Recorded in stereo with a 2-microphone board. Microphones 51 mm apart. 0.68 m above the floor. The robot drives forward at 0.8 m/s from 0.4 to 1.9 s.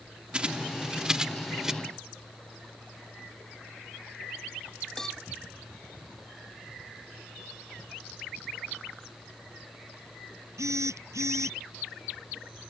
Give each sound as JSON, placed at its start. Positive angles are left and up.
{"t": 0.3, "sound": "a bird", "side_deg": -20}
{"t": 5.0, "sound": "a cowbell", "side_deg": 10}
{"t": 10.6, "sound": "a phone buzzing", "side_deg": -90}